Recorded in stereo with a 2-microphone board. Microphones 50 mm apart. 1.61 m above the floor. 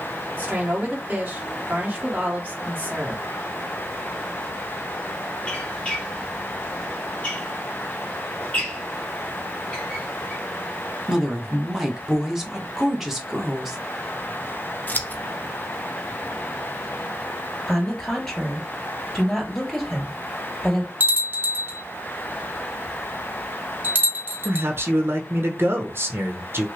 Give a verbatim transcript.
Strain over the fish, garnish with olives, and serve. Mother of Mike, boys, what gorgeous girls. On the contrary, do not look at him, but at... Perhaps you would like me to go, sneered Duke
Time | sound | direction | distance
0.4 | a woman speaking | 30° right (ahead or behind) | 1.8 m
5.5 | a squeak | 20° left (ahead or behind) | 2 m
11.1 | a woman speaking | 5° right (ahead or behind) | 1.0 m
14.9 | scissors | 35° left (ahead or behind) | 0.8 m
17.7 | a woman speaking | 5° left (ahead or behind) | 3 m
21.0 | a bell | 35° right (ahead or behind) | 1.2 m
24.4 | a man speaking | 50° right (ahead or behind) | 0.9 m